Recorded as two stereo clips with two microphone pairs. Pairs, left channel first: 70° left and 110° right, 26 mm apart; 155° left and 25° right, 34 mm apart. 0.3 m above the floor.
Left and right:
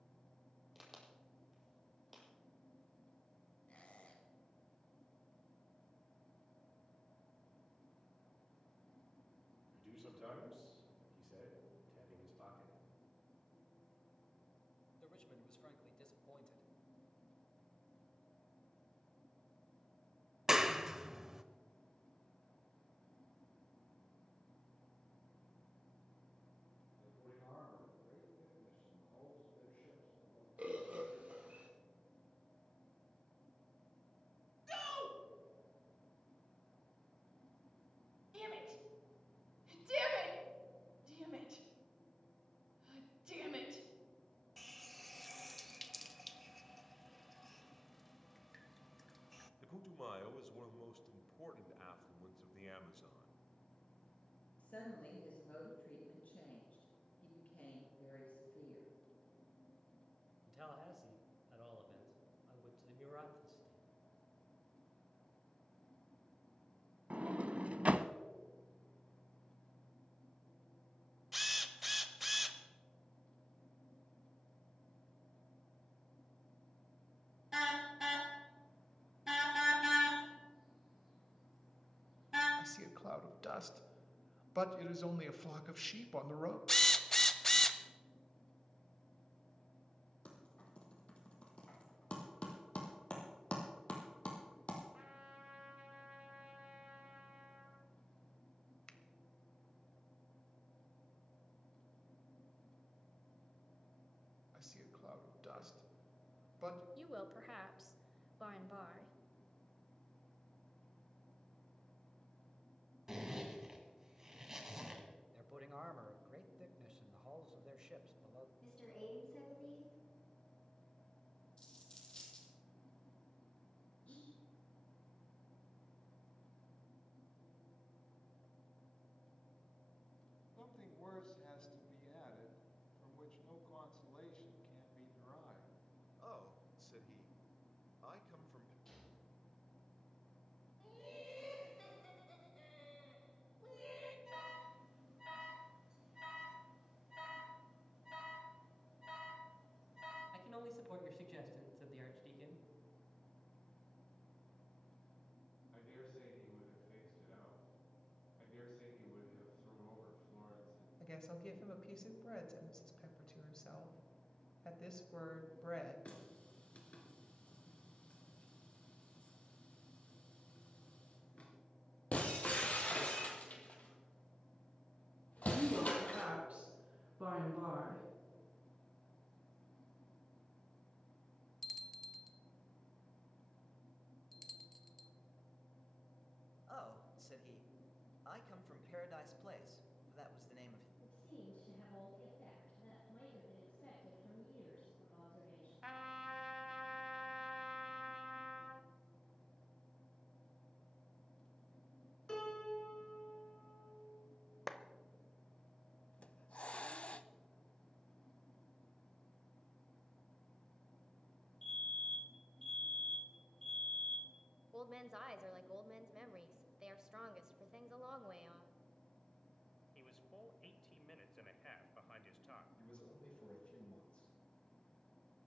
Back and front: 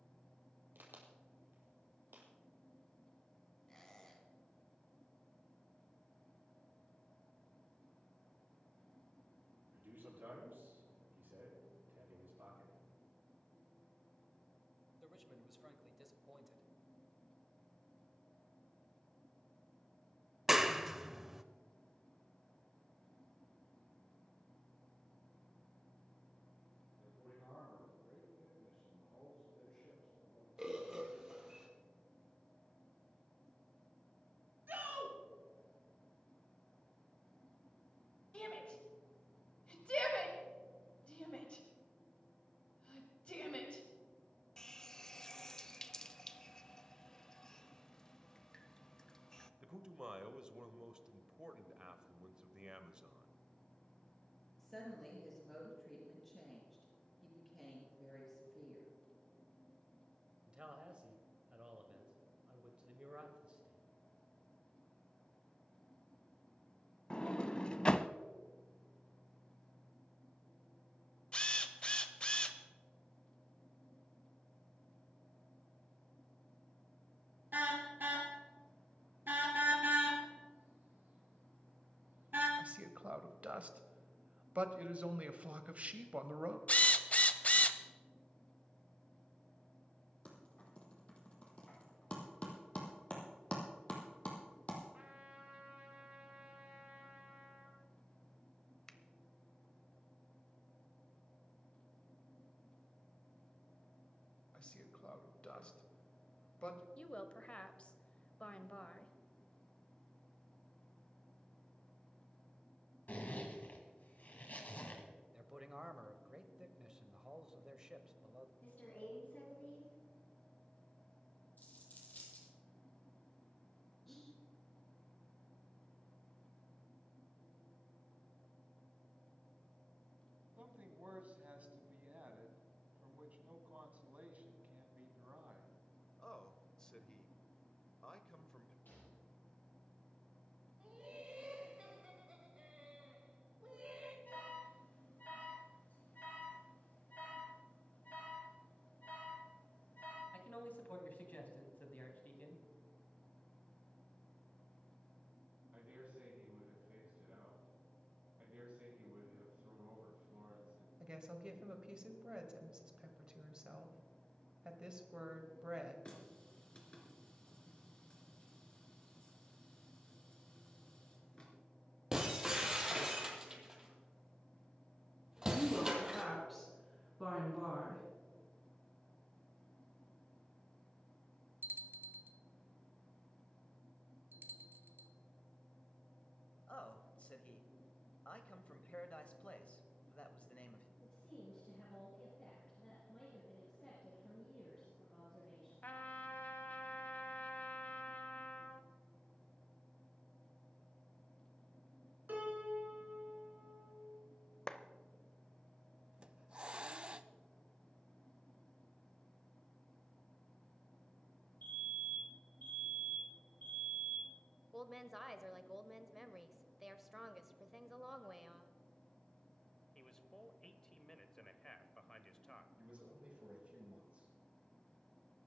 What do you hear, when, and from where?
0.8 s a crack: 30° right, 3 m
3.7 s a squeak: 85° left, 1.9 m
9.7 s a man speaking: 35° right, 7.5 m
15.0 s a man speaking: 60° left, 1.2 m
20.5 s a clap: 85° right, 0.7 m
27.0 s a man speaking: 100° left, 5 m
30.6 s a bird: 95° right, 3 m
34.7 s a shout: 10° right, 4.5 m
38.3 s a shout: 160° right, 1.9 m
44.6 s a running tap: 145° left, 0.6 m
49.6 s a man speaking: straight ahead, 1.1 m
54.5 s a woman speaking: 75° left, 6 m
60.4 s a man speaking: 40° right, 1.3 m
67.1 s a sliding door: 140° right, 0.5 m
71.3 s a drill: 170° left, 0.9 m
77.5 s a car horn: 40° right, 3.5 m
82.6 s a man speaking: 15° right, 1.1 m
86.7 s a drill: 130° left, 0.7 m
90.2 s typing on a keyboard: 105° left, 3 m
94.9 s a trumpet: 75° right, 3.5 m
98.9 s a finger snap: 95° left, 0.8 m
104.5 s a man speaking: 175° right, 1.6 m
107.0 s a woman speaking: 170° left, 1.1 m
113.1 s a zipper: straight behind, 2 m
115.3 s a man speaking: 75° right, 1.2 m
118.6 s a woman speaking: 130° left, 6.5 m
121.6 s a dropped coin: 125° left, 3 m
124.1 s whispering: 75° left, 4.5 m
130.6 s a man speaking: 10° left, 1.8 m
136.2 s a man speaking: 145° left, 0.9 m
138.8 s a rattle: 140° left, 5.5 m
140.8 s laughter: 5° left, 1.8 m
144.2 s an alarm: straight behind, 5.5 m
150.3 s a man speaking: 150° left, 2.5 m
155.7 s a man speaking: 10° left, 3 m
161.0 s a woman speaking: 25° left, 1.8 m
166.1 s a running tap: 100° left, 3 m
172.1 s breaking glass: 50° left, 2.5 m
175.5 s a woman speaking: 110° right, 3 m
181.6 s a bell: 20° right, 0.8 m
186.7 s a man speaking: 150° left, 1.4 m
191.0 s a woman speaking: 100° left, 6 m
195.8 s a trumpet: 175° left, 1.1 m
202.3 s a piano: 5° left, 3 m
204.7 s a clap: 135° left, 0.7 m
206.1 s a hiss: 35° left, 0.5 m
211.6 s a fire alarm: 130° left, 8 m
214.7 s a woman speaking: 100° right, 0.9 m
219.9 s a man speaking: 115° left, 0.9 m
222.8 s a man speaking: 25° left, 5.5 m